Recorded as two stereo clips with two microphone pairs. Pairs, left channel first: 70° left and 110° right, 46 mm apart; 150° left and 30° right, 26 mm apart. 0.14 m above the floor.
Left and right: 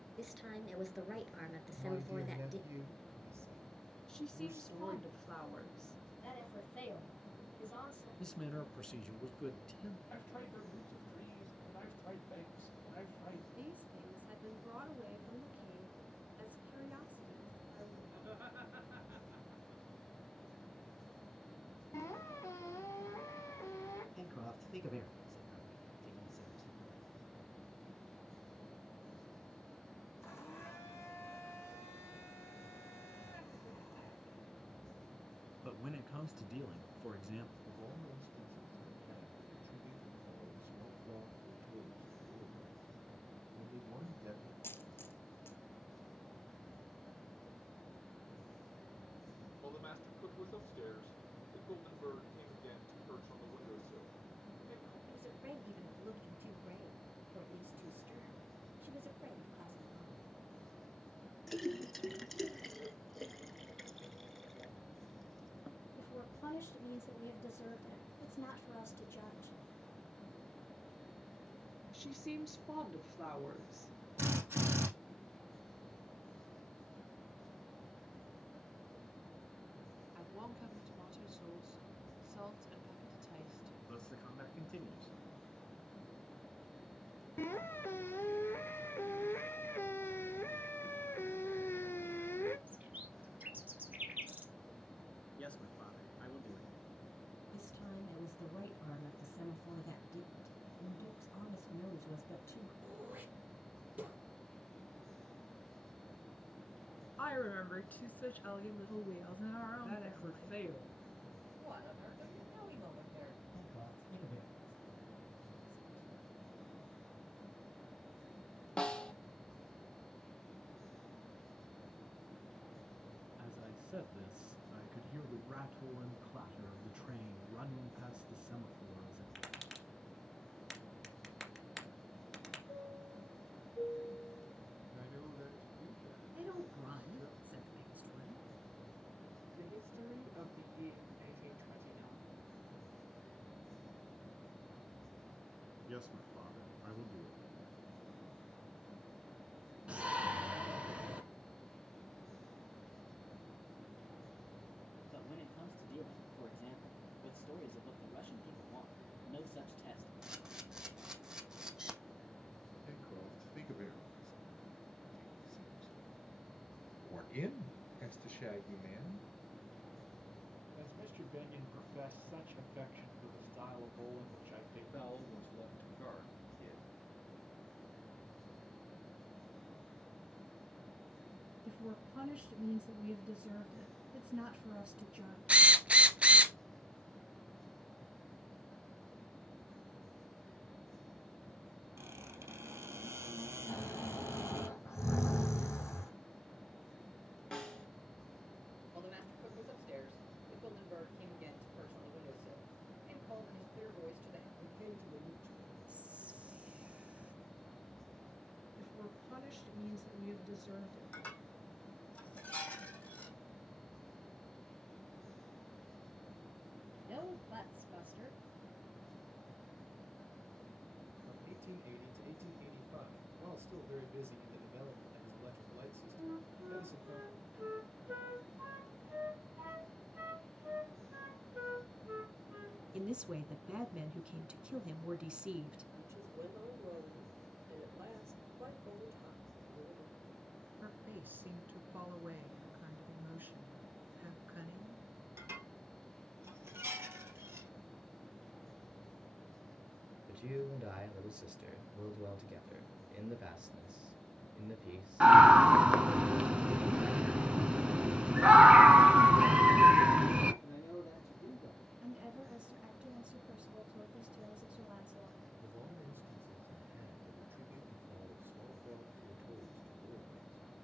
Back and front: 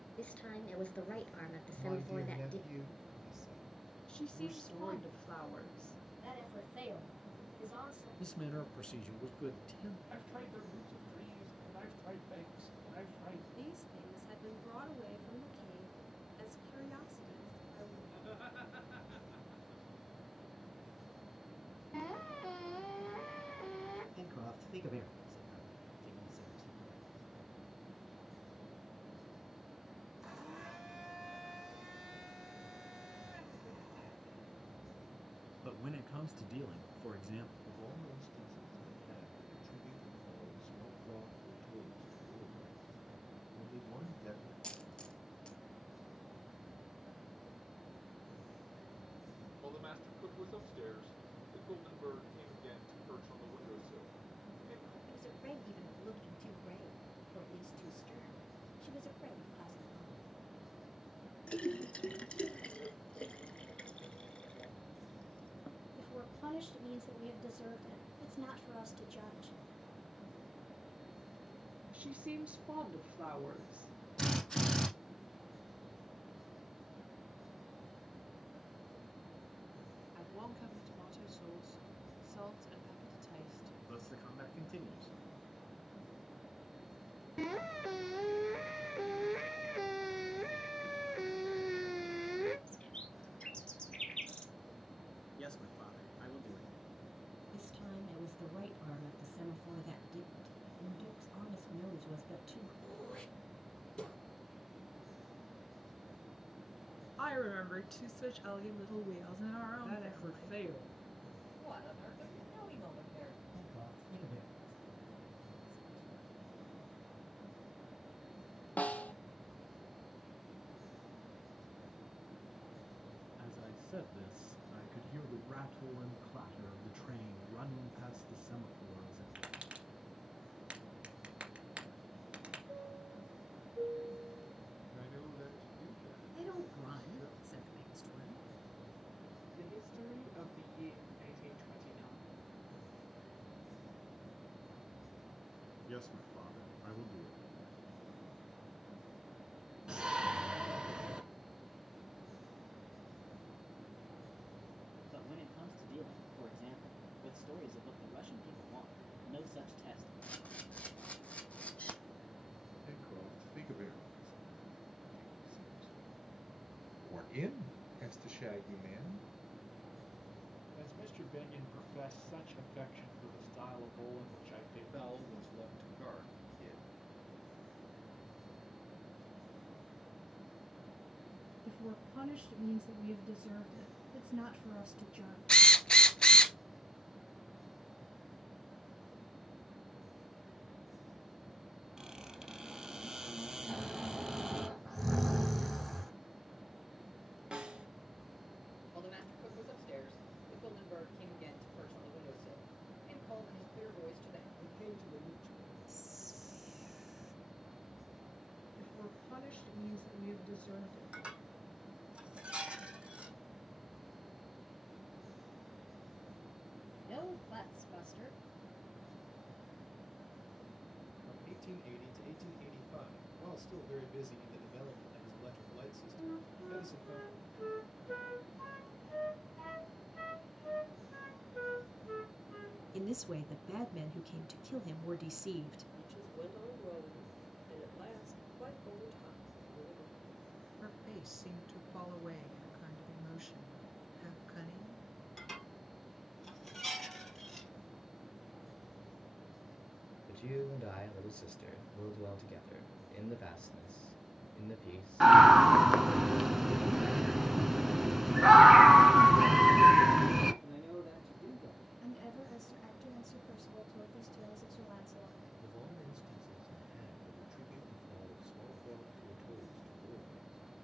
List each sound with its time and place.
0.2 s a woman speaking: 160° left, 1.9 m
1.7 s a man speaking: 110° right, 3 m
4.1 s a woman speaking: 140° left, 1.5 m
6.2 s a woman speaking: 10° left, 4.5 m
8.2 s a man speaking: 130° left, 1.3 m
10.1 s a man speaking: 25° left, 3.5 m
13.5 s a woman speaking: 95° right, 1.4 m
18.1 s laughter: 110° right, 2 m
21.9 s a squeak: 80° left, 2 m
24.1 s a man speaking: straight ahead, 1.2 m
30.2 s a blender: 45° left, 3.5 m
35.6 s a man speaking: 40° right, 1.4 m
37.6 s a man speaking: 135° right, 3 m
44.6 s a dropped coin: 100° left, 0.9 m
49.6 s a man speaking: 20° left, 4 m
55.1 s a woman speaking: 155° right, 3 m
61.5 s a splash: 155° left, 0.7 m
66.0 s a woman speaking: 40° left, 3.5 m
71.9 s a woman speaking: 15° right, 2 m
74.2 s a drill: 145° right, 3 m
80.2 s a woman speaking: 60° right, 1.0 m
83.9 s a man speaking: 105° left, 1.3 m
87.4 s a squeak: 50° left, 0.7 m
92.7 s a bird: 165° right, 2.5 m
95.4 s a man speaking: 110° left, 1.2 m
97.5 s a woman speaking: 55° left, 4.5 m
102.8 s throat clearing: 160° right, 3.5 m
107.2 s a woman speaking: 80° left, 1.3 m
109.8 s a woman speaking: 95° left, 1.2 m
111.6 s a woman speaking: 135° right, 4 m
113.5 s a man speaking: 10° left, 4.5 m
118.8 s a snare drum: 140° left, 0.9 m
123.4 s a man speaking: 50° right, 1.4 m
129.3 s tapping: 10° right, 2 m
132.7 s a chime: 5° left, 3.5 m
134.9 s a man speaking: 145° right, 1.7 m
136.3 s a woman speaking: 105° right, 1.7 m
139.5 s a woman speaking: 95° right, 2.5 m
145.9 s a man speaking: 165° right, 1.3 m
149.9 s a shout: 65° right, 1.4 m
155.1 s a man speaking: 20° left, 3.5 m
160.2 s a camera shutter: 175° left, 1.3 m
162.9 s a man speaking: straight ahead, 2 m
167.1 s a man speaking: 20° left, 2 m
170.8 s a man speaking: 155° right, 3 m
174.9 s a man speaking: 65° left, 2 m
181.7 s a woman speaking: 50° right, 1.9 m
185.5 s a drill: 170° right, 0.8 m
192.0 s a squeak: 100° right, 1.8 m
193.7 s snoring: 65° left, 2.5 m
197.5 s a snare drum: 5° left, 2.0 m
198.9 s a man speaking: 165° right, 3.5 m
204.6 s a man speaking: 145° right, 2.5 m
205.9 s whispering: 100° right, 1.2 m
208.8 s a woman speaking: 160° left, 2 m
211.1 s dishes clattering: 15° left, 4 m
217.0 s a woman speaking: 165° right, 2.5 m
221.3 s a man speaking: 135° right, 3 m
226.2 s a flute: 125° right, 2 m
232.9 s a woman speaking: 95° right, 1.1 m
235.9 s a woman speaking: 120° right, 4 m
240.8 s a woman speaking: 105° right, 1.4 m
245.4 s dishes clattering: 135° right, 2.5 m
250.3 s a man speaking: 175° right, 2.5 m
255.2 s a scream: 90° right, 1.2 m
260.6 s a man speaking: 60° left, 4 m
262.0 s a woman speaking: 150° right, 1.2 m
265.6 s a man speaking: 90° right, 2.5 m